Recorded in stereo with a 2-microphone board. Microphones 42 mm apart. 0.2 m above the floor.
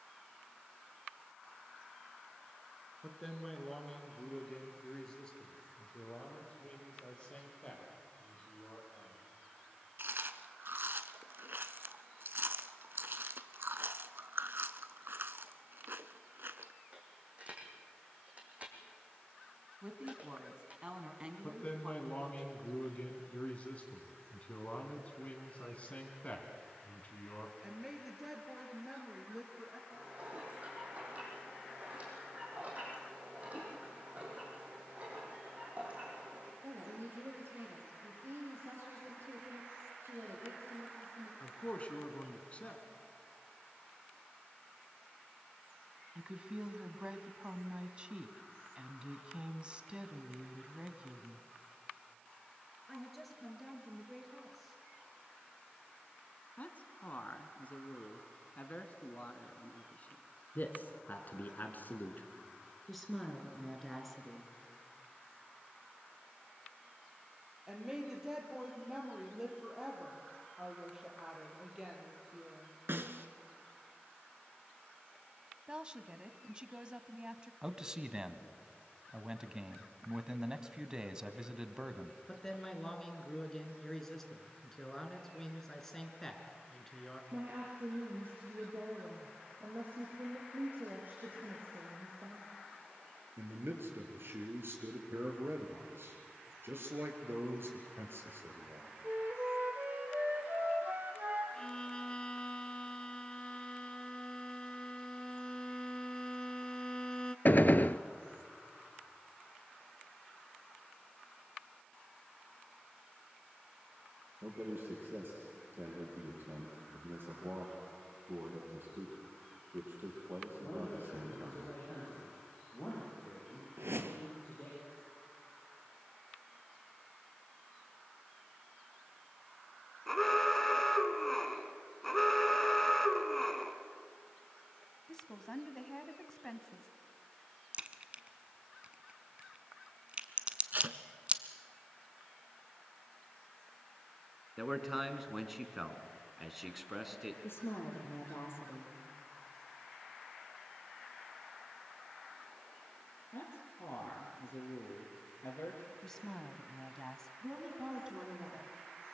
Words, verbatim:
But then my longing grew again irresistible until on its wings I sank back into your arms. With these words, Eleanor angrily... But then my longing grew again irresistible until on its wings I sank back into your... And made the dead boy's memory live forever. Of course you were going to accept. I could feel her breath upon my cheek, and it came steadily and regularly. I have just come down from the great house. Hats are, as a rule, averse to water on every ship. This had to be absolute. He smiled at my audacity. And made the dead boy's memory live forever, Alyosha added, again with feeling. Belle shall get it when she goes up in the afternoon. Out to sea, then. I went again, and within the next few days I visited Bergen. But then my longing grew again irresistible, until on its wings I sank back into your... My afternoons to be a doorway, unless you permit me to watch the penicillin inside. In the midst of the shoes stood a pair of red ones, just like those the princess had worn. Nobody's success can have the extent of Misavoir for the speech, which took place about the same time. One occasion today. This goes under the head of expenses. There were times when she felt, as she expressed it, he smiled at my audacity. Hats are, as a rule, averse. He smiled at my audacity. We only bow to one another.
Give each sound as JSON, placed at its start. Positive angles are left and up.
{"t": 3.0, "sound": "a man speaking", "side_deg": 0, "distance_m": 3.0}
{"t": 10.0, "sound": "chewing", "side_deg": -60, "distance_m": 0.8}
{"t": 16.9, "sound": "a dropped coin", "side_deg": -35, "distance_m": 3.0}
{"t": 19.8, "sound": "a woman speaking", "side_deg": -25, "distance_m": 1.6}
{"t": 21.4, "sound": "a man speaking", "side_deg": 30, "distance_m": 2.5}
{"t": 27.6, "sound": "a woman speaking", "side_deg": -5, "distance_m": 2.5}
{"t": 29.9, "sound": "dishes clattering", "side_deg": -35, "distance_m": 6.5}
{"t": 36.6, "sound": "a woman speaking", "side_deg": -70, "distance_m": 5.0}
{"t": 41.4, "sound": "a man speaking", "side_deg": 30, "distance_m": 2.0}
{"t": 46.1, "sound": "a woman speaking", "side_deg": -25, "distance_m": 1.3}
{"t": 52.9, "sound": "a woman speaking", "side_deg": 0, "distance_m": 3.5}
{"t": 56.6, "sound": "a man speaking", "side_deg": 40, "distance_m": 1.9}
{"t": 60.5, "sound": "a man speaking", "side_deg": 45, "distance_m": 2.5}
{"t": 62.9, "sound": "a woman speaking", "side_deg": 0, "distance_m": 3.0}
{"t": 67.7, "sound": "a woman speaking", "side_deg": -15, "distance_m": 4.5}
{"t": 72.9, "sound": "a snare drum", "side_deg": -65, "distance_m": 1.3}
{"t": 75.7, "sound": "a woman speaking", "side_deg": -20, "distance_m": 1.0}
{"t": 77.6, "sound": "a man speaking", "side_deg": -15, "distance_m": 1.3}
{"t": 82.3, "sound": "a man speaking", "side_deg": 10, "distance_m": 3.0}
{"t": 87.3, "sound": "a woman speaking", "side_deg": -50, "distance_m": 4.0}
{"t": 93.4, "sound": "a man speaking", "side_deg": -65, "distance_m": 3.5}
{"t": 99.0, "sound": "a flute", "side_deg": -50, "distance_m": 3.0}
{"t": 101.5, "sound": "a violin", "side_deg": 20, "distance_m": 1.0}
{"t": 107.5, "sound": "a gunshot", "side_deg": 50, "distance_m": 0.7}
{"t": 114.4, "sound": "a man speaking", "side_deg": -60, "distance_m": 6.0}
{"t": 120.6, "sound": "a man speaking", "side_deg": 40, "distance_m": 7.5}
{"t": 123.8, "sound": "a whoosh", "side_deg": -75, "distance_m": 1.0}
{"t": 130.1, "sound": "an alarm", "side_deg": 10, "distance_m": 1.7}
{"t": 135.1, "sound": "a woman speaking", "side_deg": 15, "distance_m": 1.2}
{"t": 137.7, "sound": "a crack", "side_deg": -30, "distance_m": 1.0}
{"t": 140.7, "sound": "tape being pulled", "side_deg": -50, "distance_m": 0.7}
{"t": 144.6, "sound": "a man speaking", "side_deg": -5, "distance_m": 2.0}
{"t": 147.4, "sound": "a woman speaking", "side_deg": 65, "distance_m": 5.0}
{"t": 153.3, "sound": "a man speaking", "side_deg": 65, "distance_m": 4.0}
{"t": 156.0, "sound": "a woman speaking", "side_deg": 15, "distance_m": 1.4}
{"t": 157.4, "sound": "a woman speaking", "side_deg": -20, "distance_m": 6.0}